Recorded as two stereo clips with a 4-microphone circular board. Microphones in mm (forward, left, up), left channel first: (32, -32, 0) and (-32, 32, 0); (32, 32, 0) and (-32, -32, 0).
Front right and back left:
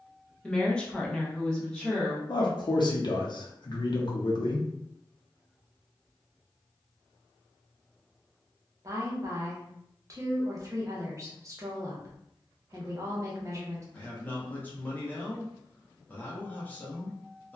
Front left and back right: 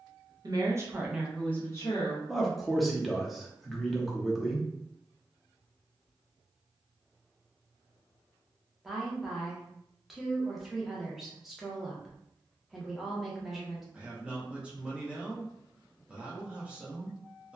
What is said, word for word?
The marriage partner who is mature. Of course he does, agreed Uncle Wiggily. By and by, two or three others stroll up, and we all make measurement. I have not much money now, but I will have some.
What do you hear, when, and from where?
0.4 s a woman speaking: 125° right, 0.7 m; by 2.2 s 40° left, 0.8 m
2.3 s a man speaking: 45° right, 0.6 m
8.8 s a woman speaking: 140° left, 0.8 m
13.9 s a man speaking: 80° right, 0.7 m